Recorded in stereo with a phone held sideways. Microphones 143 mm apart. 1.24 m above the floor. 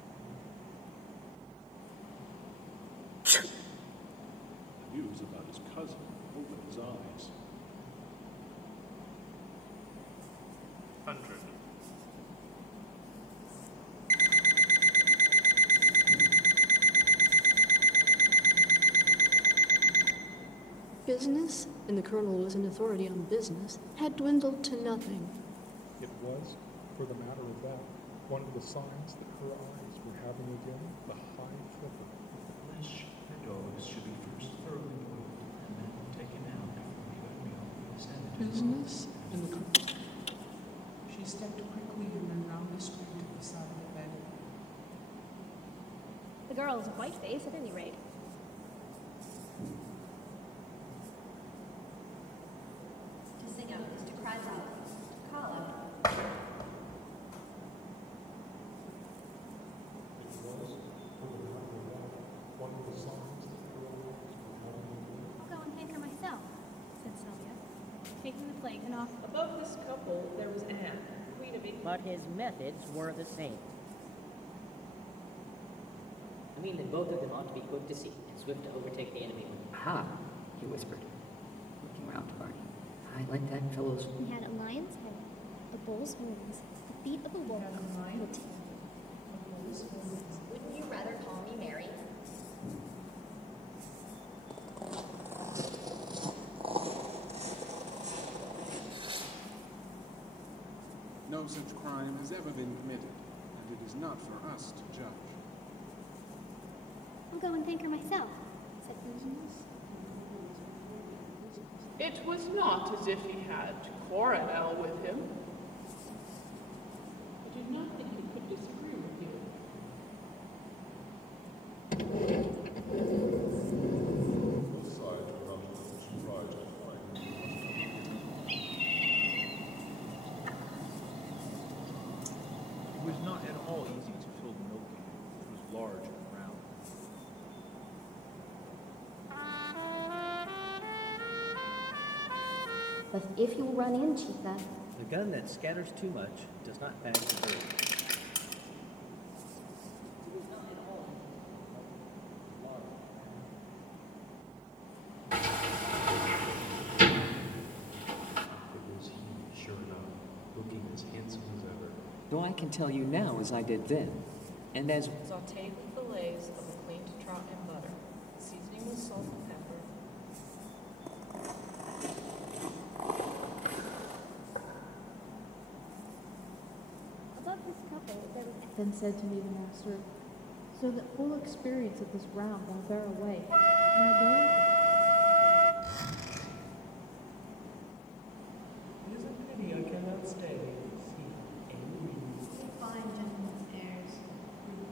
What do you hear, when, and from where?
3.2 s a sneeze: 15° right (ahead or behind), 1.1 m
4.8 s a man speaking: 65° right (ahead or behind), 3.5 m
11.1 s a man speaking: 20° right (ahead or behind), 1.5 m
14.1 s an alarm clock: 65° right (ahead or behind), 1.4 m
21.1 s a woman speaking: centre (ahead or behind), 0.9 m
26.0 s a man speaking: 80° left, 1.1 m
32.6 s a man speaking: 10° left (ahead or behind), 6.5 m
38.4 s a woman speaking: centre (ahead or behind), 2.5 m
39.7 s typing on a keyboard: 50° left (ahead or behind), 0.9 m
41.1 s a woman speaking: centre (ahead or behind), 6.5 m
46.5 s a woman speaking: 60° right (ahead or behind), 2 m
53.4 s a woman speaking: 70° right (ahead or behind), 8.5 m
56.0 s a door slam: 25° left (ahead or behind), 4.5 m
60.2 s a man speaking: 50° right (ahead or behind), 7 m
65.4 s a woman speaking: centre (ahead or behind), 2.5 m
69.2 s a woman speaking: 60° right (ahead or behind), 4.5 m
71.8 s a man speaking: 15° right (ahead or behind), 0.5 m
76.6 s a man speaking: 90° right, 2.5 m
79.7 s a man speaking: 10° left (ahead or behind), 2.5 m
84.2 s a woman speaking: 55° left (ahead or behind), 1.2 m
87.5 s a woman speaking: 20° left (ahead or behind), 6.5 m
90.5 s a woman speaking: centre (ahead or behind), 6 m
94.5 s footsteps: 5° left (ahead or behind), 2 m; by 98.8 s 60° right (ahead or behind), 5 m
98.9 s tearing paper: 40° right (ahead or behind), 6 m
101.3 s a man speaking: 30° right (ahead or behind), 1.9 m
107.3 s a woman speaking: 55° left (ahead or behind), 1.6 m
109.0 s a woman speaking: 75° right (ahead or behind), 2.5 m
112.0 s a woman speaking: 85° right, 3 m
117.4 s a woman speaking: 50° right (ahead or behind), 3 m
121.9 s a sliding door: 70° left (ahead or behind), 1.4 m
124.7 s a man speaking: 25° left (ahead or behind), 6.5 m
127.2 s a bird: 50° right (ahead or behind), 2.5 m
132.9 s a man speaking: 5° right (ahead or behind), 1.4 m
139.3 s a trumpet: 30° right (ahead or behind), 1.0 m
143.1 s a woman speaking: 35° right (ahead or behind), 1.3 m
145.0 s a man speaking: 65° right (ahead or behind), 1.3 m
147.1 s crushing: 30° left (ahead or behind), 3 m
150.2 s a man speaking: 50° right (ahead or behind), 3.5 m
155.3 s a sliding door: 65° right (ahead or behind), 1.9 m
158.7 s a man speaking: 30° left (ahead or behind), 5 m
162.3 s a man speaking: 55° left (ahead or behind), 1.2 m
165.2 s a woman speaking: 75° right (ahead or behind), 3.5 m
171.1 s footsteps: 50° right (ahead or behind), 2.5 m; by 174.2 s 60° right (ahead or behind), 6 m
173.2 s knocking: 45° left (ahead or behind), 4 m
177.4 s a woman speaking: 40° right (ahead or behind), 0.8 m
178.8 s a woman speaking: 25° left (ahead or behind), 1.6 m
183.5 s a flute: 65° right (ahead or behind), 1.3 m
185.8 s a zipper: 20° left (ahead or behind), 3.5 m
189.1 s a woman speaking: 75° right (ahead or behind), 5.5 m
192.5 s a woman speaking: 70° right (ahead or behind), 8 m